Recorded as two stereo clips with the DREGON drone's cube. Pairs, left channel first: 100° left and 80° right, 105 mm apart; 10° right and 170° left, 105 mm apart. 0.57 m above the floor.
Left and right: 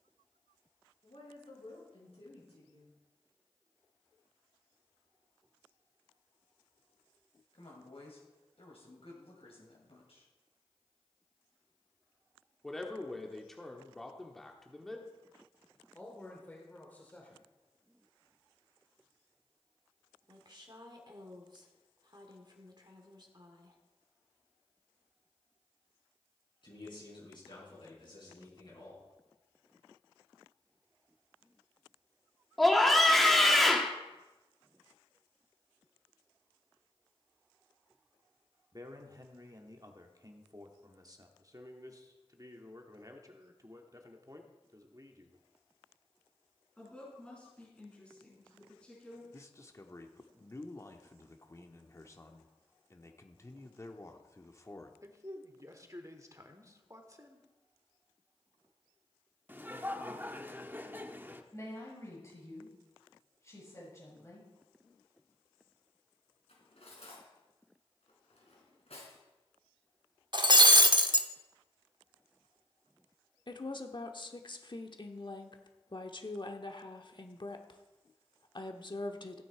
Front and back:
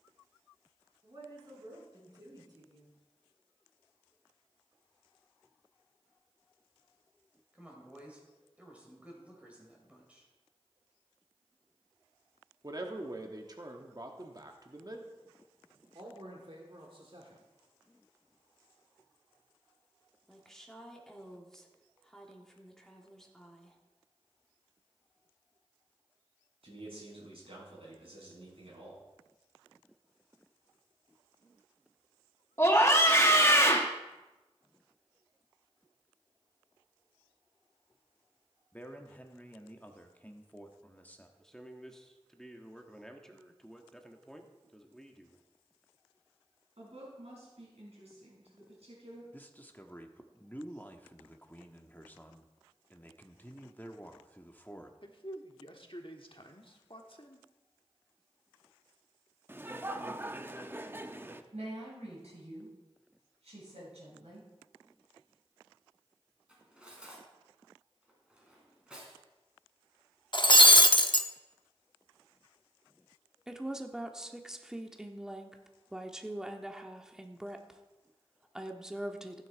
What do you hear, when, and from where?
1.0 s a woman speaking: 120° left, 6 m
7.5 s a woman speaking: 90° left, 2.5 m
12.6 s a man speaking: 175° right, 1.2 m
15.9 s a man speaking: 170° left, 2 m
20.3 s a woman speaking: 95° right, 1.8 m
26.6 s a man speaking: 140° left, 6.5 m
32.6 s a scream: 15° left, 0.9 m
38.7 s a man speaking: 80° right, 1.3 m
41.4 s a man speaking: 95° right, 1.3 m
46.8 s a woman speaking: straight behind, 5 m
49.3 s a man speaking: 55° left, 1.0 m
55.0 s a man speaking: 30° right, 1.4 m
59.5 s laughter: 135° right, 0.8 m
61.5 s a woman speaking: 160° left, 8 m
66.5 s cutlery clinking: 90° left, 3.5 m
70.3 s breaking glass: 45° right, 0.7 m
73.5 s a woman speaking: 85° left, 1.1 m